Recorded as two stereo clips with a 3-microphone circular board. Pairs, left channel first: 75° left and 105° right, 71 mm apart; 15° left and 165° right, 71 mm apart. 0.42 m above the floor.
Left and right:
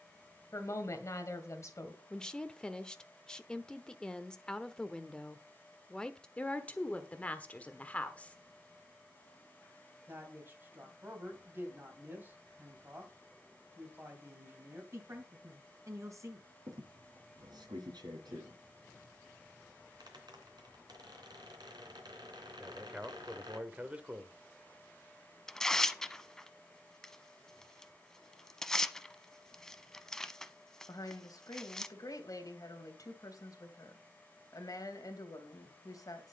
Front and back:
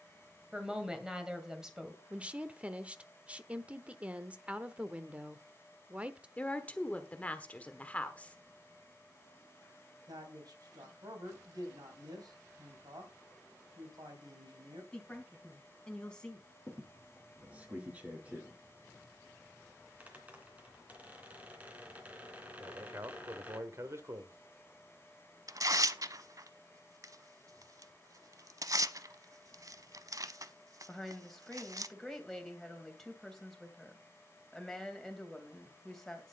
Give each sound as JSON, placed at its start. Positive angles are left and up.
{"t": 0.5, "sound": "a woman speaking", "azimuth_deg": 115, "distance_m": 2.0}
{"t": 2.1, "sound": "a woman speaking", "azimuth_deg": 140, "distance_m": 0.8}
{"t": 6.4, "sound": "a woman speaking", "azimuth_deg": 45, "distance_m": 1.3}
{"t": 10.1, "sound": "a man speaking", "azimuth_deg": -165, "distance_m": 3.0}
{"t": 14.9, "sound": "a woman speaking", "azimuth_deg": -65, "distance_m": 3.0}
{"t": 16.7, "sound": "a squeak", "azimuth_deg": -95, "distance_m": 2.5}
{"t": 22.6, "sound": "a man speaking", "azimuth_deg": -170, "distance_m": 1.1}
{"t": 25.5, "sound": "tearing paper", "azimuth_deg": 155, "distance_m": 0.6}
{"t": 30.9, "sound": "a woman speaking", "azimuth_deg": 100, "distance_m": 2.5}